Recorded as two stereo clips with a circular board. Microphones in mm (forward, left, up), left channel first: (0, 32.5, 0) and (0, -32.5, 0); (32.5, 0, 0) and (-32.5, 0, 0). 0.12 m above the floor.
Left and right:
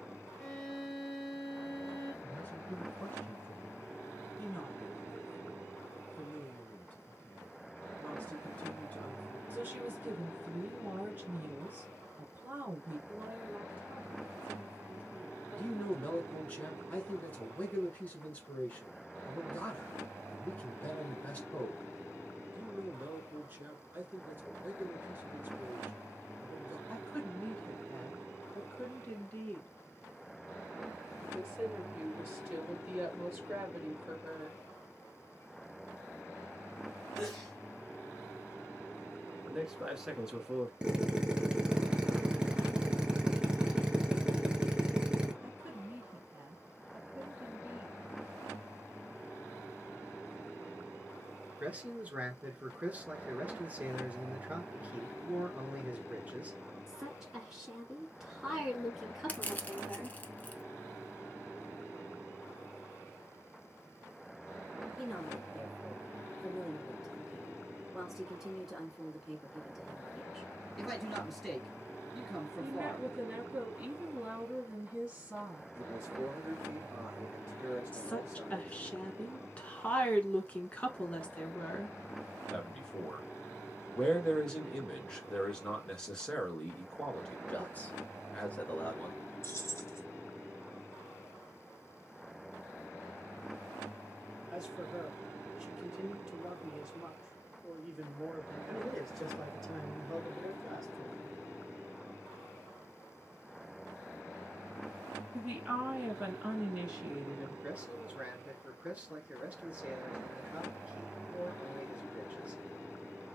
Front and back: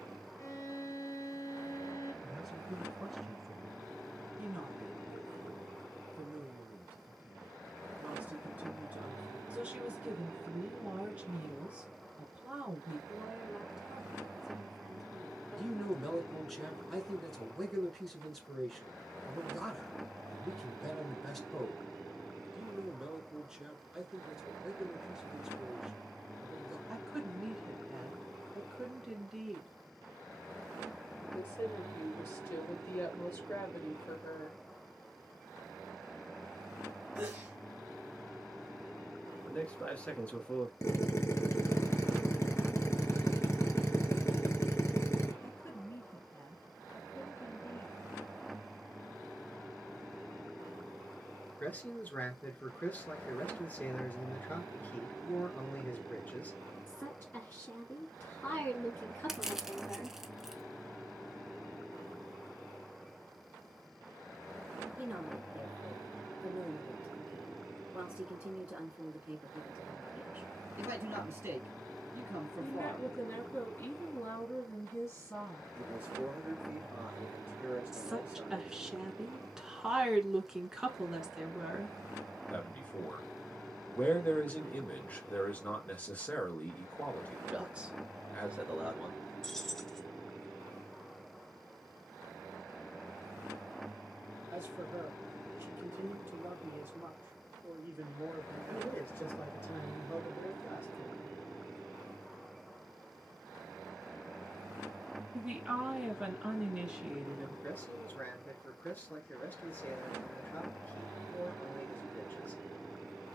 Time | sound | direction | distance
0.4 | a violin | 15° left | 0.9 m
2.2 | a man speaking | 90° left | 1.4 m
4.4 | a woman speaking | 140° left | 2 m
9.5 | a woman speaking | 130° right | 1.9 m
13.1 | a woman speaking | 105° right | 1.3 m
15.6 | a man speaking | 85° left | 1.5 m
22.5 | a man speaking | 105° right | 1.3 m
26.9 | a woman speaking | 110° left | 1.3 m
31.2 | a woman speaking | 25° right | 1.9 m
37.1 | a sneeze | 165° left | 1.9 m
39.5 | a man speaking | 25° right | 1.1 m
40.8 | a drill | 20° right | 0.6 m
45.4 | a woman speaking | 35° right | 2 m
51.6 | a man speaking | 40° right | 1.3 m
56.9 | a woman speaking | 15° right | 1.7 m
59.3 | crushing | 110° left | 0.7 m
65.0 | a woman speaking | 165° right | 1.6 m
70.8 | a man speaking | straight behind | 1.8 m
72.6 | a woman speaking | 30° right | 2 m
75.8 | a man speaking | 140° right | 1.3 m
77.9 | a woman speaking | 115° left | 1.1 m
82.5 | a man speaking | 30° left | 1.5 m
87.5 | a man speaking | 125° left | 1.2 m
89.4 | keys jangling | 80° left | 1.2 m
94.5 | a man speaking | 155° right | 1.4 m
98.7 | a man speaking | 10° left | 2.0 m
105.3 | a woman speaking | 135° right | 1.1 m
107.6 | a man speaking | 35° right | 2 m